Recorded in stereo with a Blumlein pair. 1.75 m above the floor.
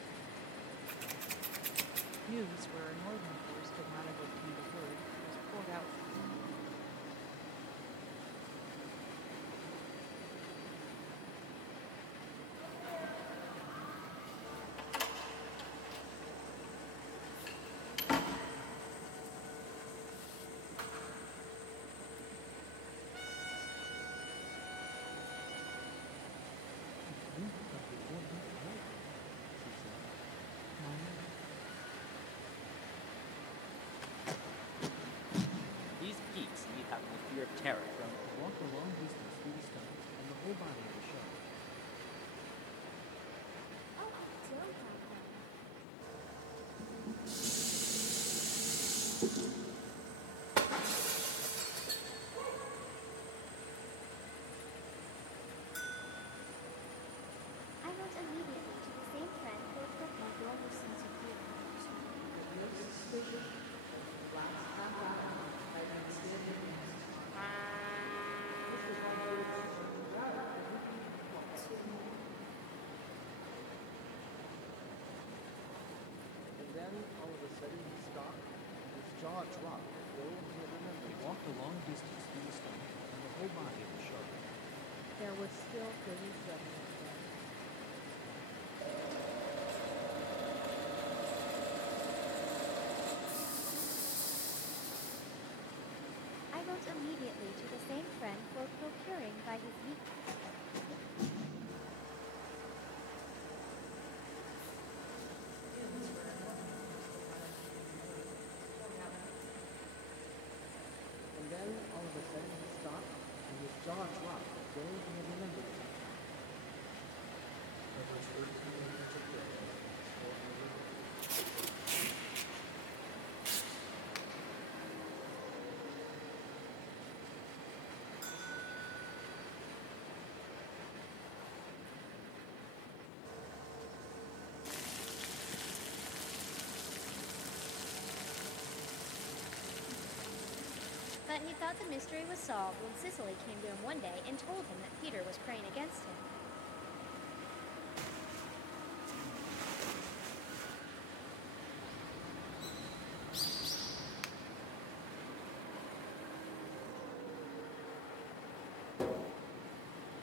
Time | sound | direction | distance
0.9 | scissors | 20° right | 1.0 m
2.3 | a woman speaking | 15° right | 0.6 m
6.1 | a guitar | 60° right | 1.1 m
12.5 | a sneeze | 20° left | 8 m
14.8 | a door slam | 20° left | 2.5 m
20.8 | a thud | 40° right | 6 m
23.1 | a trumpet | straight ahead | 6 m
27.1 | a man speaking | 5° right | 1.7 m
34.0 | tape being pulled | 10° left | 2 m
36.0 | a man speaking | 15° left | 1.1 m
38.3 | a man speaking | 40° left | 1.1 m
44.0 | a woman speaking | 55° right | 1.8 m
46.8 | dishes clattering | 20° right | 3.5 m
50.6 | breaking glass | 40° right | 3.5 m
55.8 | a bell | 5° left | 1.7 m
57.8 | a woman speaking | 10° right | 3.5 m
60.2 | a woman speaking | 60° left | 2 m
62.2 | a woman speaking | 65° left | 4.5 m
67.3 | a trumpet | 5° left | 2.0 m
68.7 | a woman speaking | 70° left | 3 m
71.6 | a woman speaking | 50° left | 5.5 m
76.6 | a man speaking | 20° right | 2 m
81.1 | a man speaking | 35° left | 1.3 m
85.2 | a woman speaking | 10° left | 0.5 m
88.8 | a drill | 45° right | 4 m
93.3 | a rattle | 60° left | 7.5 m
96.5 | a woman speaking | 15° left | 0.9 m
100.0 | tape being pulled | 60° left | 3.5 m
105.7 | a woman speaking | 30° left | 8 m
111.3 | a man speaking | 10° left | 1.9 m
117.7 | a man speaking | 50° right | 5 m
121.2 | tape being pulled | 40° right | 2 m
124.2 | a finger snap | 25° left | 3 m
128.2 | a bell | 45° right | 5.5 m
134.7 | boiling | 15° left | 1.3 m
141.3 | a woman speaking | 15° left | 1.0 m
148.0 | tearing paper | 45° right | 0.9 m
151.8 | a bird | 30° left | 8.5 m
154.2 | a finger snap | 5° left | 0.6 m
159.0 | tapping | 5° left | 0.7 m